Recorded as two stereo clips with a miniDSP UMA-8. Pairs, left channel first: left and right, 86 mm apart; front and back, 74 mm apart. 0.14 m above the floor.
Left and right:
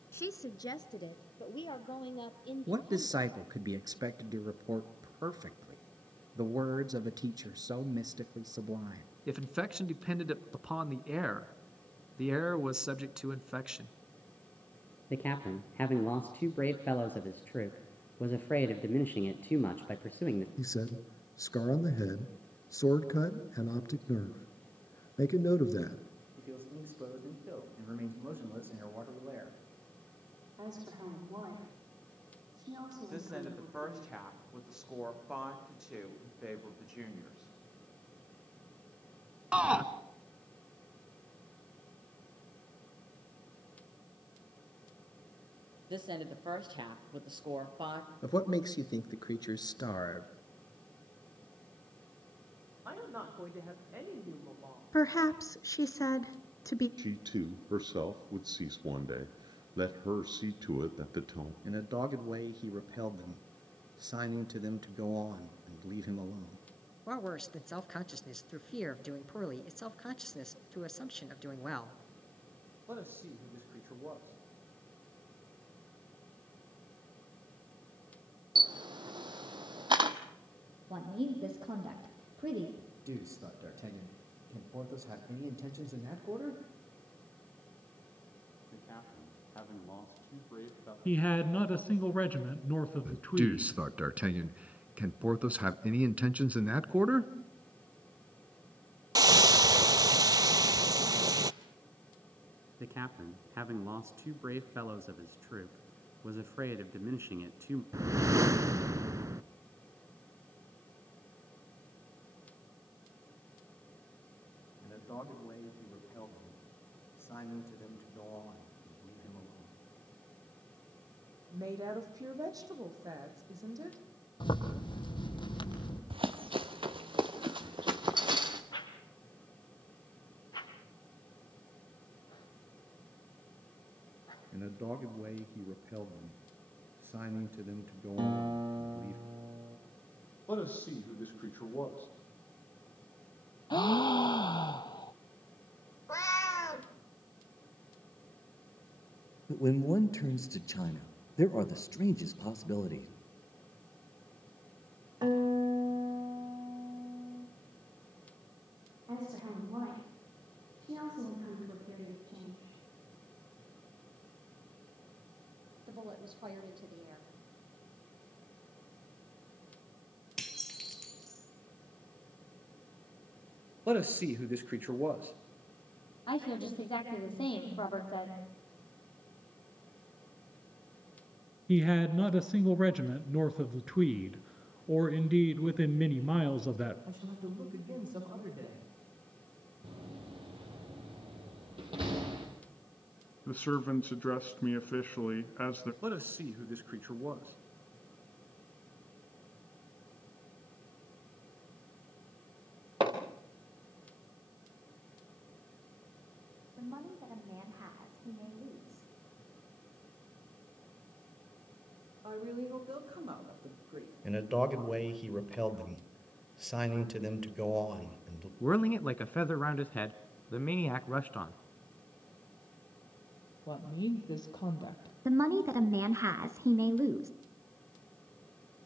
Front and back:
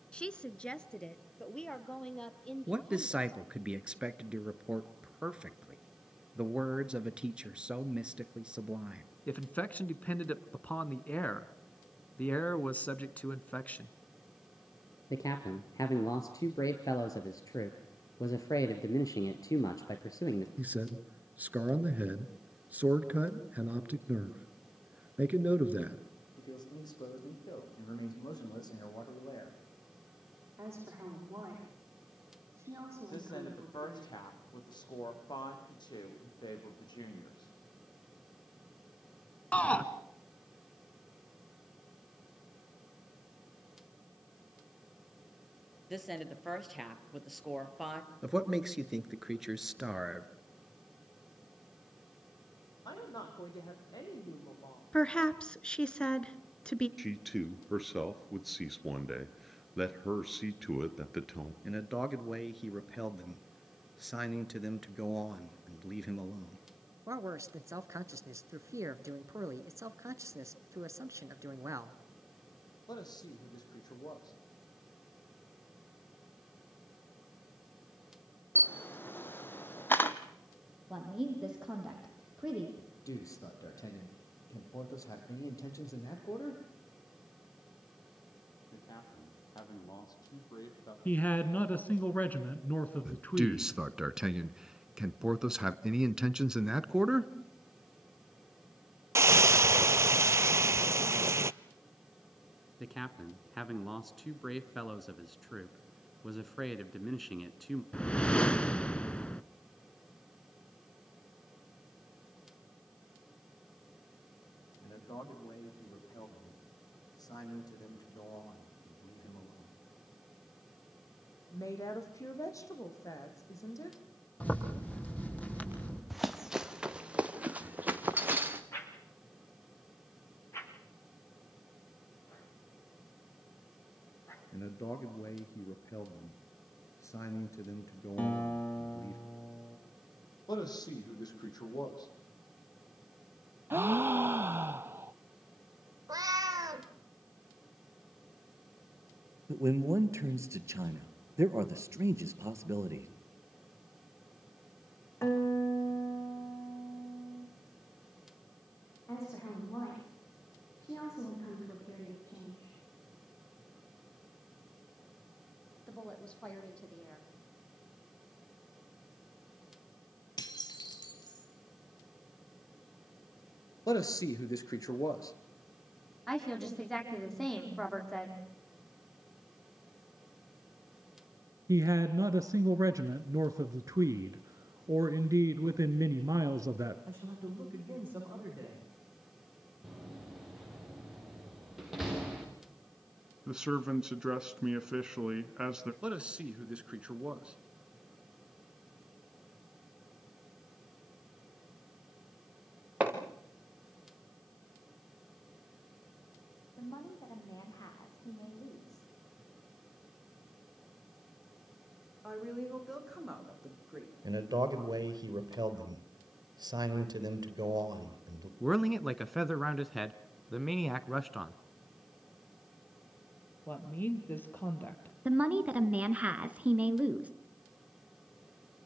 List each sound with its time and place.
0.1 s a woman speaking: 60° left, 1.2 m; by 3.4 s 80° left, 4.5 m
2.7 s a man speaking: 110° right, 1.7 m
9.3 s a man speaking: 20° right, 1.2 m
15.1 s a man speaking: 25° left, 2 m
20.6 s a man speaking: 120° left, 2.5 m
26.4 s a man speaking: 25° right, 7.5 m
30.6 s a woman speaking: 130° right, 9 m
33.1 s a woman speaking: 5° right, 6 m
39.5 s a shout: 35° right, 1.5 m
45.9 s a woman speaking: 90° right, 2.5 m
48.2 s a man speaking: 95° left, 2 m
52.9 s a woman speaking: 25° right, 7.5 m
54.9 s a woman speaking: 70° left, 1.6 m
57.0 s a man speaking: 90° right, 2 m
61.6 s a man speaking: 90° right, 1.7 m
67.1 s a man speaking: 175° left, 1.6 m
72.9 s a man speaking: 25° right, 4.5 m
78.5 s a camera shutter: 65° right, 1.5 m
80.9 s a woman speaking: 100° right, 5 m
82.8 s a man speaking: 40° right, 4.5 m
88.7 s a man speaking: 25° left, 5 m
91.0 s a man speaking: 40° left, 1.8 m
93.0 s a man speaking: 120° right, 1.0 m
99.2 s a splash: 130° right, 0.6 m
102.8 s a man speaking: 90° right, 1.4 m
107.9 s a whoosh: 70° right, 0.8 m
114.8 s a man speaking: 30° left, 8.5 m
121.5 s a woman speaking: 45° right, 5 m
124.4 s a zipper: 70° left, 5.5 m
126.1 s running footsteps: 90° right, 2.5 m; by 128.6 s 120° right, 3.5 m
128.7 s a whoosh: 55° left, 6.5 m
134.5 s a man speaking: 30° right, 1.9 m
138.2 s a guitar: 70° right, 4 m
140.5 s a man speaking: 20° left, 6.5 m
143.7 s a gasp: 120° left, 0.7 m
146.1 s a cat meowing: 145° left, 3 m
149.5 s a man speaking: 135° left, 2.5 m
155.2 s a guitar: 55° right, 6 m
159.1 s a woman speaking: 55° right, 10 m
165.9 s a woman speaking: 80° right, 6 m
170.4 s dishes clattering: 5° left, 2 m
173.9 s a man speaking: 25° right, 3 m
176.3 s a woman speaking: 85° left, 5.5 m
181.7 s a man speaking: 170° right, 1.5 m
187.1 s a man speaking: 120° right, 9 m
189.8 s a door slam: 95° right, 8 m
193.5 s a man speaking: 115° left, 1.3 m
196.0 s a man speaking: 120° right, 1.6 m
203.0 s hammering: 110° right, 6 m
206.8 s a woman speaking: 35° right, 6.5 m
212.2 s a woman speaking: 95° right, 6.5 m
214.2 s a man speaking: 175° right, 3.5 m
218.6 s a man speaking: 90° left, 1.0 m
223.7 s a woman speaking: 60° left, 2.5 m
225.2 s a woman speaking: 120° right, 1.8 m